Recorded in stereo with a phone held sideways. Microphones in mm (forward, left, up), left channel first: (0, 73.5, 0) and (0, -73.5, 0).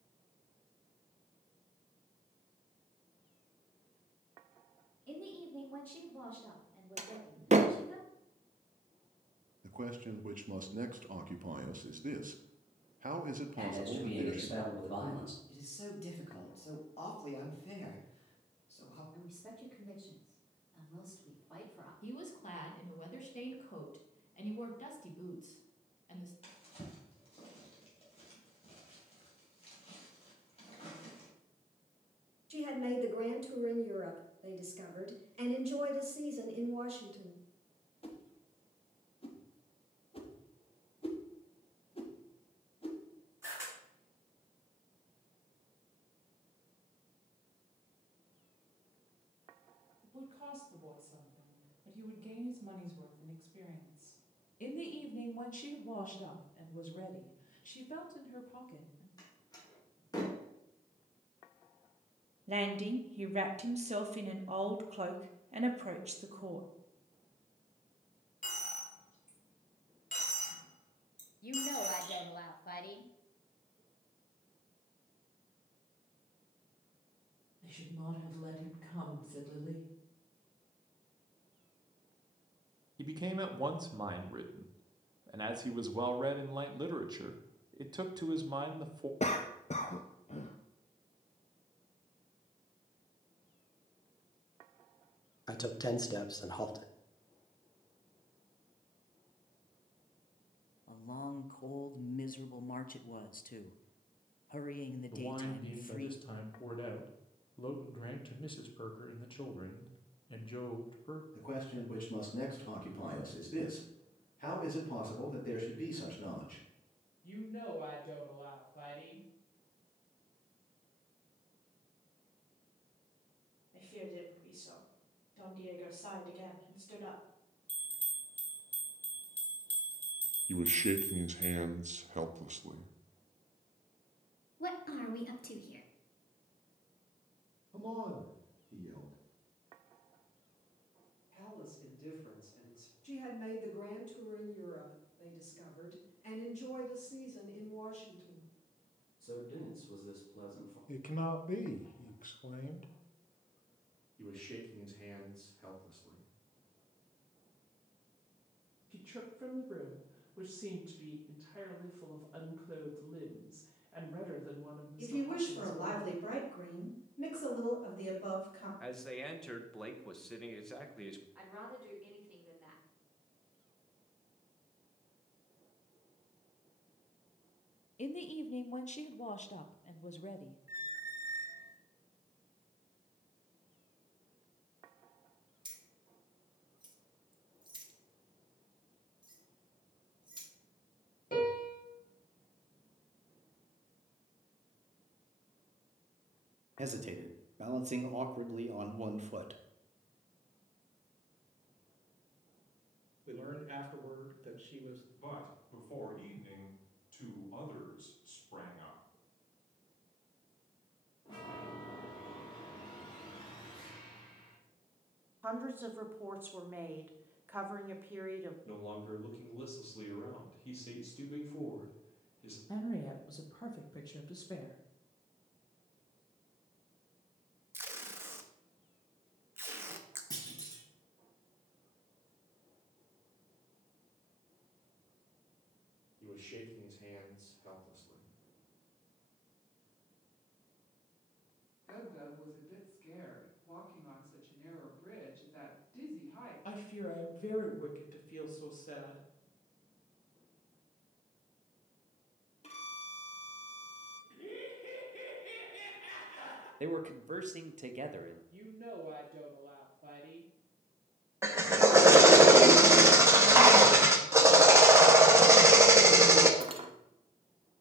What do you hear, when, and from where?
5.1 s a woman speaking: 10° left (ahead or behind), 3 m
7.0 s a door slam: 50° right (ahead or behind), 0.6 m
9.6 s a man speaking: 65° right (ahead or behind), 0.7 m
13.6 s a man speaking: 40° left (ahead or behind), 3.5 m
15.5 s a man speaking: 45° left (ahead or behind), 2 m
19.1 s a woman speaking: 5° left (ahead or behind), 3 m
22.0 s a woman speaking: 55° left (ahead or behind), 1.5 m
26.4 s a drawer: 40° left (ahead or behind), 2.5 m
32.5 s a woman speaking: 45° right (ahead or behind), 1.8 m
38.0 s a whoosh: 40° left (ahead or behind), 1.0 m
43.4 s a camera shutter: 15° right (ahead or behind), 3 m
50.0 s a woman speaking: 40° right (ahead or behind), 2 m
54.6 s a woman speaking: 60° left (ahead or behind), 1.3 m
59.2 s a door slam: 25° left (ahead or behind), 1.7 m
62.5 s a woman speaking: 50° right (ahead or behind), 0.9 m
68.4 s a dropped coin: 55° left (ahead or behind), 2 m
71.4 s a woman speaking: 85° left, 0.8 m
77.6 s a woman speaking: 5° left (ahead or behind), 2 m
83.0 s a man speaking: 30° right (ahead or behind), 0.7 m
89.2 s a cough: 50° left (ahead or behind), 0.5 m
95.5 s a man speaking: 25° left (ahead or behind), 0.7 m
100.9 s a man speaking: 70° left (ahead or behind), 0.5 m
105.1 s a man speaking: 35° left (ahead or behind), 1.0 m
111.3 s a man speaking: 70° left (ahead or behind), 2.5 m
117.2 s a woman speaking: 75° left (ahead or behind), 1.6 m
123.7 s a woman speaking: 75° left (ahead or behind), 3 m
127.7 s a bell: 10° left (ahead or behind), 1.5 m
130.5 s a man speaking: 50° right (ahead or behind), 0.5 m
134.6 s a woman speaking: 85° left, 0.9 m
137.7 s a man speaking: 35° right (ahead or behind), 1.5 m
141.3 s a man speaking: 75° left (ahead or behind), 2.5 m
143.0 s a woman speaking: 50° left (ahead or behind), 3 m
149.2 s a man speaking: 85° left, 2 m
150.9 s a man speaking: 65° left (ahead or behind), 0.8 m
154.2 s a man speaking: 5° left (ahead or behind), 3 m
158.9 s a woman speaking: 10° right (ahead or behind), 1.7 m
165.0 s a woman speaking: 55° left (ahead or behind), 3.5 m
168.8 s a man speaking: 5° left (ahead or behind), 1.0 m
171.3 s a woman speaking: 10° right (ahead or behind), 2.5 m
178.0 s a woman speaking: 50° left (ahead or behind), 0.6 m
180.7 s a squeak: 15° right (ahead or behind), 0.6 m
185.7 s keys jangling: 30° right (ahead or behind), 0.8 m
191.3 s a piano: 65° left (ahead or behind), 1.7 m
196.8 s a man speaking: 50° right (ahead or behind), 0.7 m
203.3 s a man speaking: 50° right (ahead or behind), 1.3 m
205.2 s a man speaking: 60° left (ahead or behind), 2.5 m
211.2 s a chime: 30° left (ahead or behind), 2.5 m
215.4 s a woman speaking: 15° right (ahead or behind), 1.0 m
218.7 s a man speaking: 40° left (ahead or behind), 2.5 m
222.7 s a woman speaking: 25° left (ahead or behind), 0.8 m
227.7 s tape being pulled: 15° right (ahead or behind), 0.6 m
230.3 s a clunk: 25° left (ahead or behind), 1.4 m
236.2 s a man speaking: 50° left (ahead or behind), 4 m
241.9 s a woman speaking: 15° left (ahead or behind), 2.5 m
246.7 s a woman speaking: 60° left (ahead or behind), 1.6 m
252.6 s a violin: 45° left (ahead or behind), 0.9 m
254.3 s laughter: 55° left (ahead or behind), 1.9 m
256.8 s a man speaking: 55° right (ahead or behind), 0.7 m
258.5 s a woman speaking: 70° right (ahead or behind), 0.8 m
261.4 s a drill: 15° right (ahead or behind), 0.7 m
266.6 s cutlery clinking: 40° right (ahead or behind), 0.7 m